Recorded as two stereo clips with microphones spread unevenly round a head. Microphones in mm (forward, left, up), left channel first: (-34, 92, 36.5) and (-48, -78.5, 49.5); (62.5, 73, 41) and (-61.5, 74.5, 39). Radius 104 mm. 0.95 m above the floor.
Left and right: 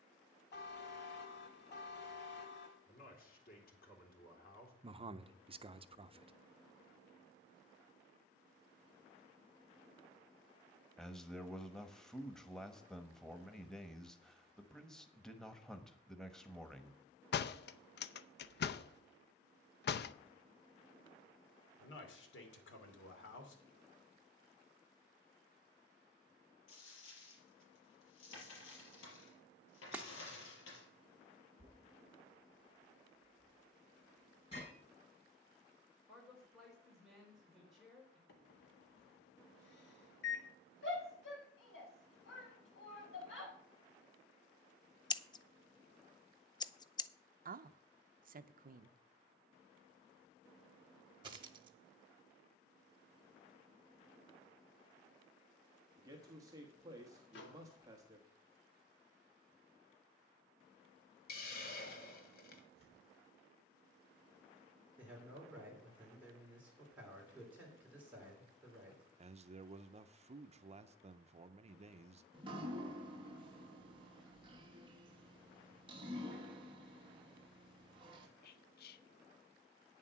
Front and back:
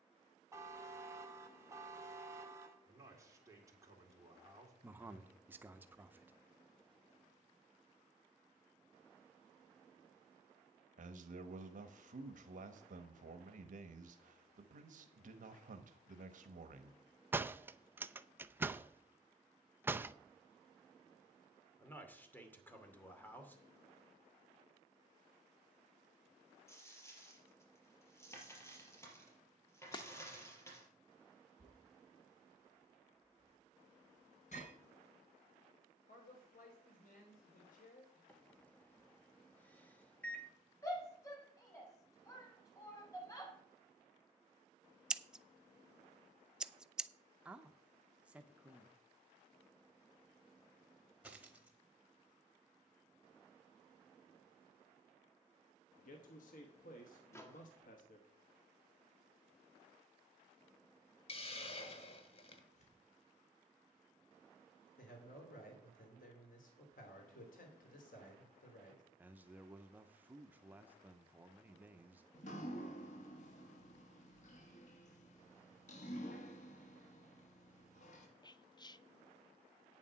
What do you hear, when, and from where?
0.5 s a buzzer: 110° left, 1.6 m
2.9 s a man speaking: 115° left, 3.5 m
4.8 s a man speaking: 125° right, 0.6 m
11.0 s a man speaking: 170° left, 1.1 m
17.3 s a door slam: 105° left, 0.6 m
21.8 s a man speaking: 75° left, 2.5 m
26.7 s a dropped coin: 65° left, 4.5 m
29.9 s breaking glass: 25° right, 0.5 m
31.6 s knocking: 25° left, 8 m
36.1 s a man speaking: 5° right, 4 m
38.3 s a microwave: 75° left, 1.8 m
40.8 s a shout: 65° left, 6.5 m
45.1 s scissors: 105° left, 0.5 m
47.5 s a woman speaking: 105° right, 0.6 m
51.2 s a dropped coin: 105° right, 0.7 m
56.0 s a man speaking: 20° right, 1.1 m
57.3 s a microwave: 70° left, 1.9 m
61.3 s a hiss: 35° left, 1.4 m
62.7 s tearing paper: 25° left, 3.5 m
65.0 s a man speaking: 15° right, 3 m
69.2 s a man speaking: 115° right, 0.6 m
72.3 s dripping: 30° right, 1.3 m
78.4 s whispering: 60° left, 0.5 m